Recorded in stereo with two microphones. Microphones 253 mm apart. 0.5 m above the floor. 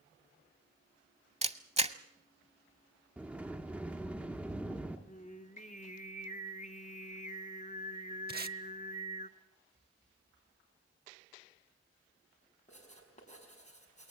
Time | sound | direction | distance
1.4 | a camera shutter | 25° right (ahead or behind) | 0.7 m
3.2 | a sliding door | 5° right (ahead or behind) | 0.8 m
5.1 | singing | 30° left (ahead or behind) | 0.8 m
8.3 | tape being pulled | 40° right (ahead or behind) | 0.7 m
12.7 | writing | 30° left (ahead or behind) | 5 m